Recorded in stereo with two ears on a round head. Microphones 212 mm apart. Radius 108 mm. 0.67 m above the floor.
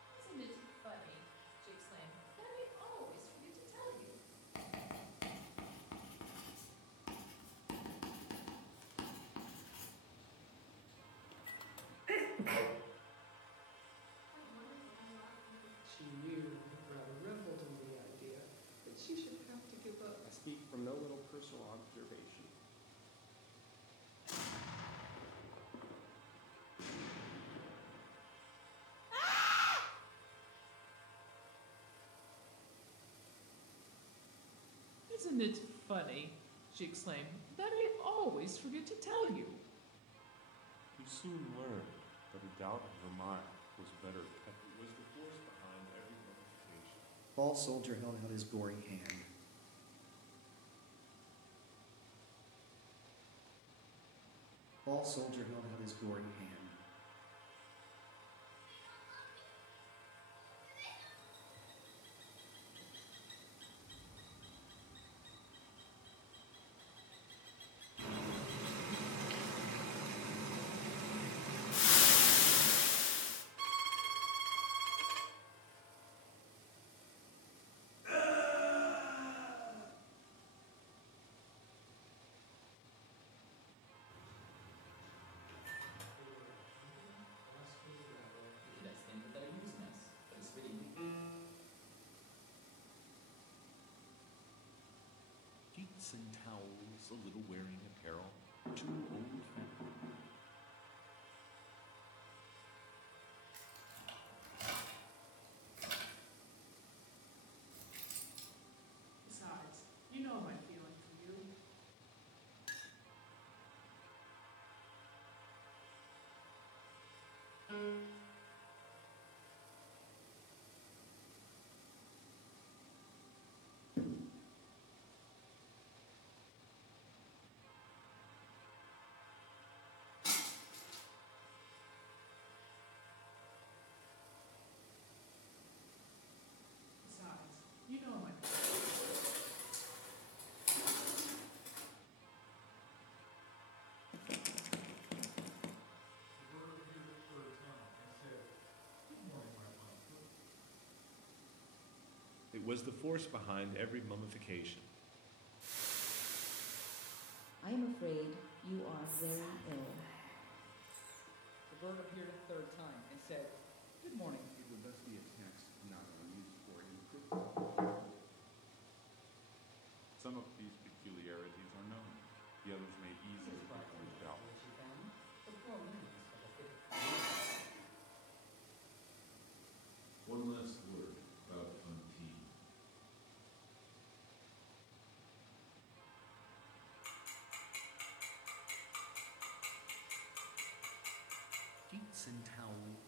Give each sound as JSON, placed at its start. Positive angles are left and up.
{"t": 0.1, "sound": "a woman speaking", "side_deg": -5, "distance_m": 3.5}
{"t": 4.5, "sound": "writing", "side_deg": 55, "distance_m": 1.5}
{"t": 10.1, "sound": "a microwave", "side_deg": 20, "distance_m": 0.8}
{"t": 12.1, "sound": "a sneeze", "side_deg": -35, "distance_m": 0.8}
{"t": 14.3, "sound": "a woman speaking", "side_deg": 70, "distance_m": 3.5}
{"t": 15.8, "sound": "a woman speaking", "side_deg": -45, "distance_m": 1.9}
{"t": 20.2, "sound": "a man speaking", "side_deg": 15, "distance_m": 0.6}
{"t": 24.2, "sound": "an explosion", "side_deg": 55, "distance_m": 0.9}
{"t": 29.1, "sound": "a scream", "side_deg": 10, "distance_m": 0.6}
{"t": 35.1, "sound": "a woman speaking", "side_deg": -30, "distance_m": 0.6}
{"t": 41.0, "sound": "a man speaking", "side_deg": -25, "distance_m": 0.6}
{"t": 44.6, "sound": "a man speaking", "side_deg": 25, "distance_m": 1.2}
{"t": 47.4, "sound": "a man speaking", "side_deg": -35, "distance_m": 0.6}
{"t": 49.0, "sound": "a finger snap", "side_deg": 50, "distance_m": 0.9}
{"t": 54.9, "sound": "a man speaking", "side_deg": -40, "distance_m": 1.1}
{"t": 58.7, "sound": "crying", "side_deg": -30, "distance_m": 2.5}
{"t": 61.2, "sound": "a bird", "side_deg": -10, "distance_m": 1.2}
{"t": 68.0, "sound": "boiling", "side_deg": -75, "distance_m": 2.0}
{"t": 71.7, "sound": "frying", "side_deg": 55, "distance_m": 0.9}
{"t": 73.6, "sound": "a violin", "side_deg": -75, "distance_m": 1.0}
{"t": 78.0, "sound": "a shout", "side_deg": 70, "distance_m": 4.0}
{"t": 84.1, "sound": "a microwave", "side_deg": 30, "distance_m": 2.0}
{"t": 86.2, "sound": "a man speaking", "side_deg": -45, "distance_m": 3.0}
{"t": 88.6, "sound": "a man speaking", "side_deg": -5, "distance_m": 3.0}
{"t": 91.0, "sound": "a piano", "side_deg": 20, "distance_m": 2.0}
{"t": 95.7, "sound": "a man speaking", "side_deg": 30, "distance_m": 0.5}
{"t": 98.7, "sound": "knocking", "side_deg": 15, "distance_m": 2.5}
{"t": 103.5, "sound": "keys jangling", "side_deg": -35, "distance_m": 2.0}
{"t": 109.3, "sound": "a woman speaking", "side_deg": -55, "distance_m": 1.9}
{"t": 112.7, "sound": "a clink", "side_deg": 25, "distance_m": 1.1}
{"t": 117.7, "sound": "a piano", "side_deg": 20, "distance_m": 3.0}
{"t": 124.0, "sound": "a thud", "side_deg": 45, "distance_m": 0.9}
{"t": 130.2, "sound": "breaking glass", "side_deg": 15, "distance_m": 2.5}
{"t": 137.0, "sound": "a woman speaking", "side_deg": -45, "distance_m": 1.2}
{"t": 138.4, "sound": "a bird", "side_deg": 55, "distance_m": 3.5}
{"t": 144.1, "sound": "writing", "side_deg": 40, "distance_m": 0.6}
{"t": 146.4, "sound": "a man speaking", "side_deg": 55, "distance_m": 4.0}
{"t": 152.5, "sound": "a man speaking", "side_deg": -30, "distance_m": 0.6}
{"t": 155.6, "sound": "frying", "side_deg": -45, "distance_m": 0.7}
{"t": 157.6, "sound": "a woman speaking", "side_deg": 20, "distance_m": 0.6}
{"t": 159.1, "sound": "whispering", "side_deg": -5, "distance_m": 0.9}
{"t": 161.7, "sound": "a man speaking", "side_deg": 25, "distance_m": 0.8}
{"t": 164.6, "sound": "a man speaking", "side_deg": -35, "distance_m": 0.8}
{"t": 167.3, "sound": "knocking", "side_deg": 25, "distance_m": 1.8}
{"t": 170.2, "sound": "a man speaking", "side_deg": -10, "distance_m": 0.7}
{"t": 173.4, "sound": "a man speaking", "side_deg": -10, "distance_m": 2.0}
{"t": 176.9, "sound": "dishes clattering", "side_deg": 10, "distance_m": 3.5}
{"t": 180.3, "sound": "a man speaking", "side_deg": 50, "distance_m": 3.0}
{"t": 187.0, "sound": "ticking", "side_deg": 60, "distance_m": 2.5}
{"t": 191.9, "sound": "a man speaking", "side_deg": -40, "distance_m": 0.7}